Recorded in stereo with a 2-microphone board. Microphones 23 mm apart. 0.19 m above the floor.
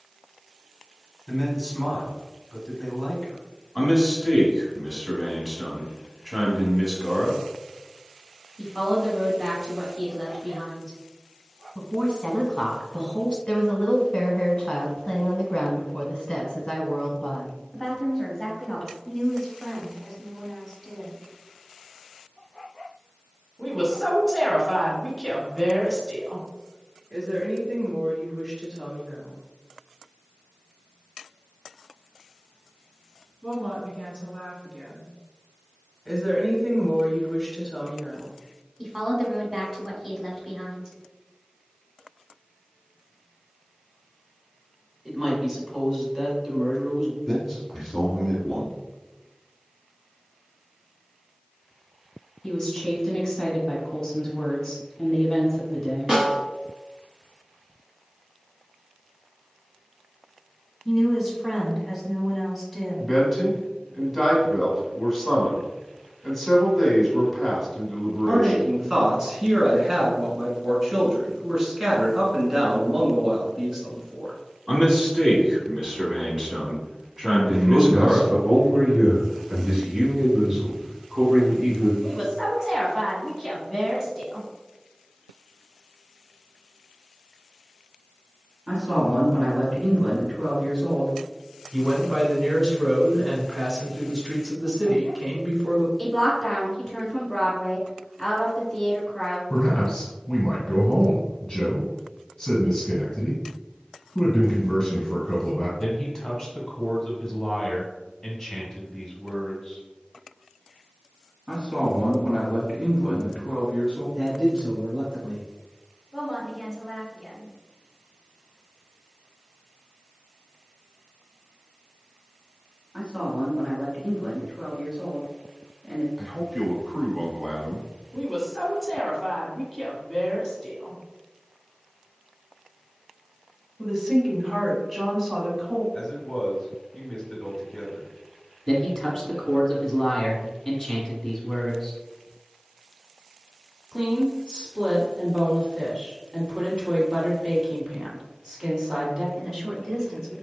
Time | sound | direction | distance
1.3 | a man speaking | 15° left (ahead or behind) | 1.0 m
3.8 | a man speaking | 5° right (ahead or behind) | 1.1 m
8.6 | a woman speaking | 20° right (ahead or behind) | 1.7 m
11.8 | a woman speaking | 25° left (ahead or behind) | 1.4 m
13.5 | a woman speaking | 30° left (ahead or behind) | 1.2 m
17.7 | a woman speaking | 5° left (ahead or behind) | 1.3 m
19.1 | a woman speaking | 5° right (ahead or behind) | 1.3 m
23.6 | a woman speaking | 10° left (ahead or behind) | 1.0 m
27.1 | a woman speaking | 25° right (ahead or behind) | 1.6 m
33.4 | a woman speaking | 5° left (ahead or behind) | 1.3 m
36.0 | a woman speaking | 10° left (ahead or behind) | 1.0 m
38.8 | a woman speaking | 15° right (ahead or behind) | 1.2 m
45.0 | a woman speaking | 20° right (ahead or behind) | 1.1 m
47.3 | a man speaking | centre (ahead or behind) | 1.3 m
52.4 | a woman speaking | 20° left (ahead or behind) | 1.1 m
56.1 | a snare drum | 35° right (ahead or behind) | 1.2 m
60.9 | a woman speaking | 10° right (ahead or behind) | 1.2 m
63.0 | a man speaking | 5° right (ahead or behind) | 1.1 m
68.3 | a man speaking | 25° right (ahead or behind) | 1.6 m
74.7 | a man speaking | 25° right (ahead or behind) | 1.3 m
77.5 | a man speaking | 35° right (ahead or behind) | 1.4 m
82.0 | a woman speaking | 25° right (ahead or behind) | 1.6 m
88.7 | a man speaking | 45° right (ahead or behind) | 1.9 m
91.7 | a man speaking | 5° right (ahead or behind) | 1.6 m
96.0 | a woman speaking | centre (ahead or behind) | 1.6 m
99.5 | a man speaking | 25° left (ahead or behind) | 1.4 m
105.8 | a man speaking | 20° left (ahead or behind) | 1.0 m
111.5 | a man speaking | 35° right (ahead or behind) | 1.9 m
114.2 | a man speaking | 20° right (ahead or behind) | 1.3 m
116.1 | a woman speaking | centre (ahead or behind) | 1.0 m
122.9 | a man speaking | 45° right (ahead or behind) | 1.7 m
126.2 | a man speaking | 25° right (ahead or behind) | 1.2 m
128.1 | a woman speaking | 5° right (ahead or behind) | 1.3 m
133.8 | a woman speaking | 20° right (ahead or behind) | 1.1 m
135.9 | a man speaking | 10° left (ahead or behind) | 1.1 m
138.7 | a man speaking | 10° left (ahead or behind) | 1.2 m
143.9 | a woman speaking | 40° right (ahead or behind) | 1.4 m
149.4 | a woman speaking | 35° right (ahead or behind) | 1.7 m